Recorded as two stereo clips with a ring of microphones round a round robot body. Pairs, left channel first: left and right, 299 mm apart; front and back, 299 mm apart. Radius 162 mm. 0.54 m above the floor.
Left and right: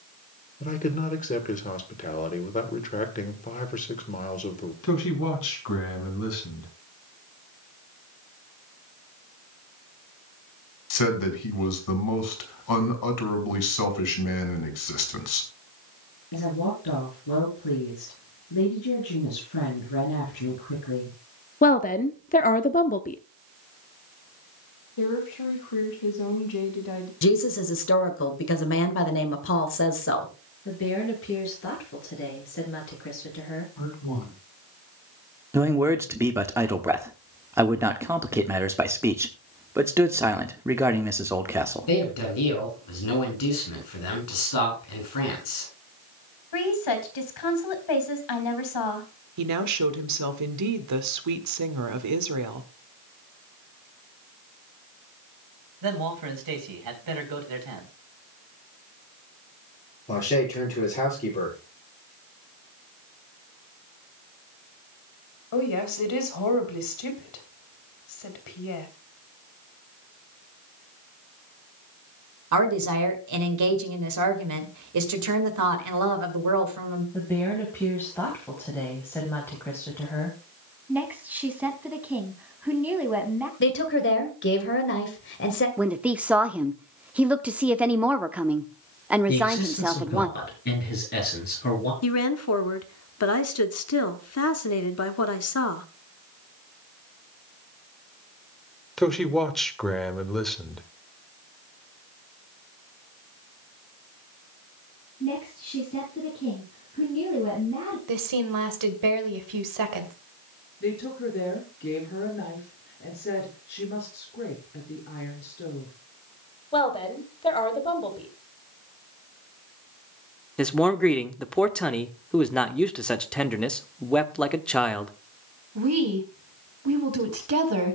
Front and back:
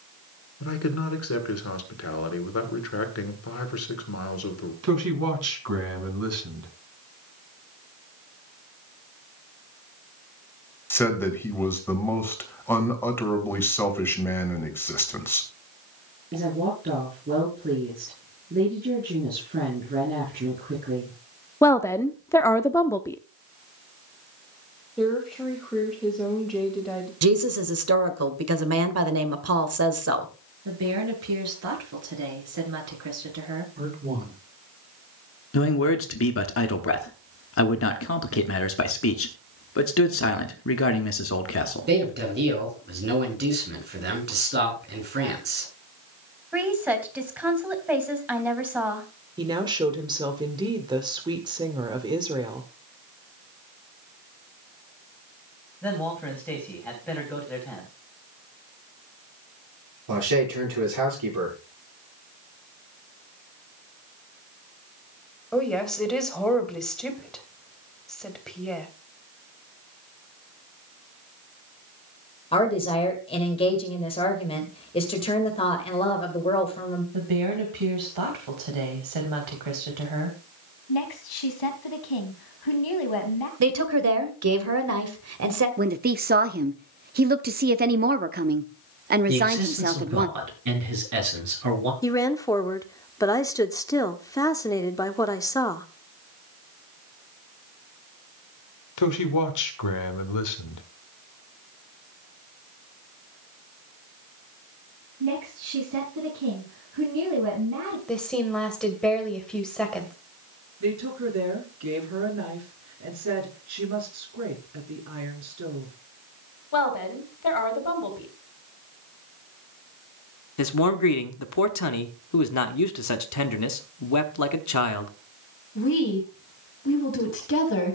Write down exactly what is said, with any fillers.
but I could not accept his hospitality without retracting five or six miles of the... Toshi watched Graham and listened. Said that he was the most unutterably selfish man in existence. As I walked off, well pleased, Lady Georgina's friend ran after me quickly. Well then, there are the bumblebees. Serve to recruit his own jaded ideas. Jesus is historical because a man by the name of Paul says so. The Baron appears thoughtful today, said Monte Cristo to her. Part one. Knowing words to be but idle breath, I would not complicate matters by speech, but stood silent regarding Missus Oldcastle. The fate of Daville was no inducement for them to stop in France. Three such disconsolate faces I never saw. He now showed himself indeed the sweet singer of Israel. Then Walter and Stacy had better go to their tent. Lachey turned to his housekeeper. Oh yes, it is horribly stupid, said Pierre. Our desire in engaging in this argument is to turn the thought and love of the world from them. The Baron appears thoughtful today, said Monte Cristo to her. Next she sent for the king, who nearly went mad. They took her there, gave her a knife, and said... When the thief saw him, he looked to see if any more were coming, and resigned himself at once. God and his essence are one. He ran forward, but I stood still, fascinated by what I saw. Toshi watched Graham and listened. Next she sent for the king, who nearly went mad. This scene lasted barely a few seconds. They took her there, gave her a knife, and said she must scrape at the iron stove. Well then, there are the bumblebees. This warm greeting, the poor tunny, who was not used to such tenderness, wept like a child. We, we will do it together.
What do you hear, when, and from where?
0.6 s a man speaking: 30° left, 2.5 m
4.8 s a man speaking: 140° left, 4 m
10.9 s a man speaking: 80° left, 3 m
16.3 s a woman speaking: 120° left, 7 m
21.6 s a woman speaking: 70° left, 0.6 m
25.0 s a woman speaking: 90° left, 2.5 m
27.2 s a woman speaking: 145° left, 1.8 m
30.6 s a woman speaking: 145° left, 7 m
33.8 s a man speaking: 120° left, 5.5 m
35.5 s a man speaking: 10° right, 1.1 m
41.9 s a man speaking: 125° left, 8.5 m
46.5 s a woman speaking: 95° left, 3.5 m
49.4 s a woman speaking: 105° right, 1.6 m
55.8 s a man speaking: 85° right, 4 m
60.1 s a man speaking: 160° left, 9.5 m
65.5 s a woman speaking: 90° left, 3 m
72.5 s a woman speaking: 70° right, 2.5 m
77.1 s a woman speaking: 175° left, 3 m
80.9 s a woman speaking: 5° right, 3.5 m
83.6 s a woman speaking: 145° left, 2 m
85.8 s a woman speaking: 170° right, 0.7 m
89.3 s a man speaking: 155° left, 7.5 m
92.0 s a woman speaking: 75° left, 1.1 m
99.0 s a man speaking: straight ahead, 1.8 m
105.2 s a woman speaking: 160° left, 5 m
108.1 s a woman speaking: 90° right, 2.5 m
110.8 s a woman speaking: 150° left, 7 m
116.7 s a woman speaking: 15° left, 3 m
120.6 s a man speaking: 5° left, 1.0 m
125.8 s a woman speaking: 55° right, 4.5 m